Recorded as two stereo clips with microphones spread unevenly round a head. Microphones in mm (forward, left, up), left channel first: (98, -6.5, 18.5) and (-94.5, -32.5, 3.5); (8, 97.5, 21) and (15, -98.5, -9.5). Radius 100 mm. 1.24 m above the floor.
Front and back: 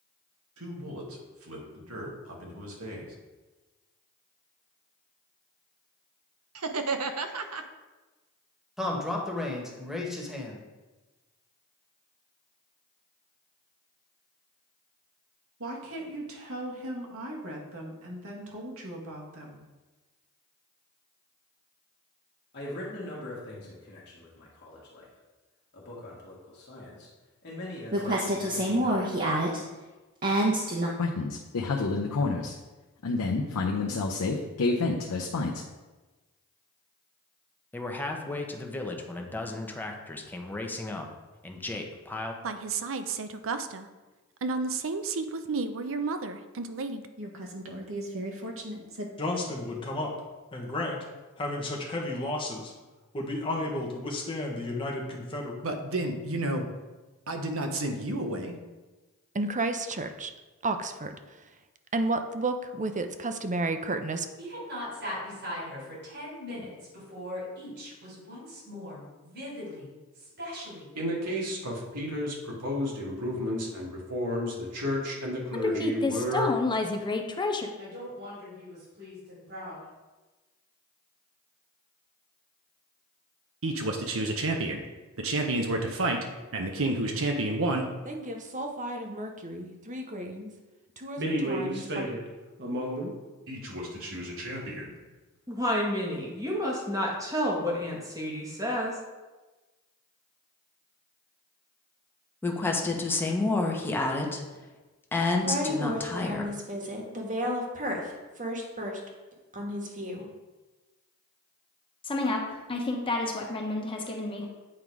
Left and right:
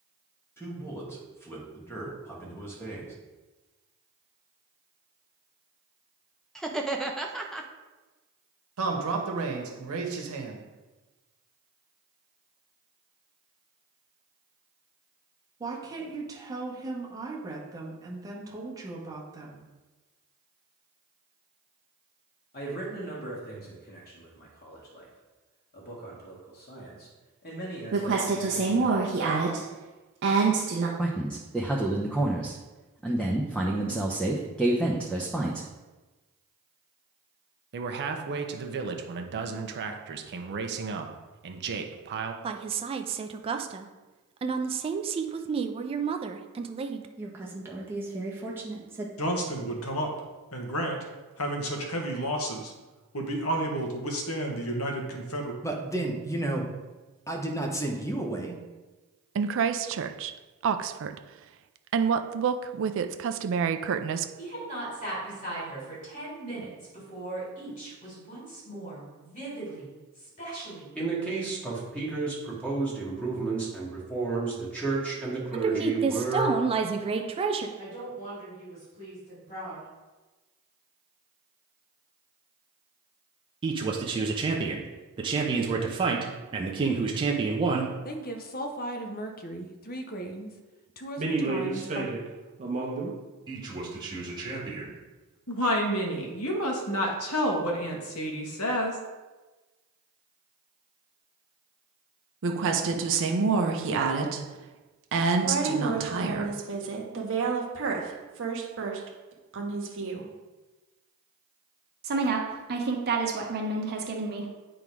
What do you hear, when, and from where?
0.6 s a man speaking: 170° left, 1.8 m
6.5 s laughter: straight behind, 0.8 m
8.8 s a man speaking: 85° right, 1.5 m
15.6 s a woman speaking: 160° right, 1.7 m
22.5 s a man speaking: 50° left, 1.8 m
27.9 s a woman speaking: 125° right, 1.0 m
31.0 s a man speaking: 5° left, 0.8 m
37.7 s a man speaking: 75° right, 0.9 m
42.4 s a woman speaking: 150° right, 0.6 m
47.2 s a woman speaking: 165° right, 1.6 m
49.2 s a man speaking: 75° left, 1.2 m
55.6 s a man speaking: 170° left, 0.9 m
59.4 s a woman speaking: 120° right, 0.6 m
64.4 s a woman speaking: 145° left, 4 m
71.0 s a man speaking: 175° left, 2 m
75.5 s a woman speaking: 55° right, 0.7 m
77.8 s a woman speaking: 150° left, 4 m
83.6 s a man speaking: 155° right, 0.8 m
88.0 s a woman speaking: 140° left, 0.8 m
91.2 s a man speaking: 140° right, 1.2 m
93.5 s a man speaking: 160° right, 2.5 m
95.5 s a woman speaking: 115° left, 1.5 m
102.4 s a woman speaking: 70° right, 1.1 m
105.5 s a woman speaking: 120° right, 1.4 m
112.0 s a woman speaking: 55° right, 1.4 m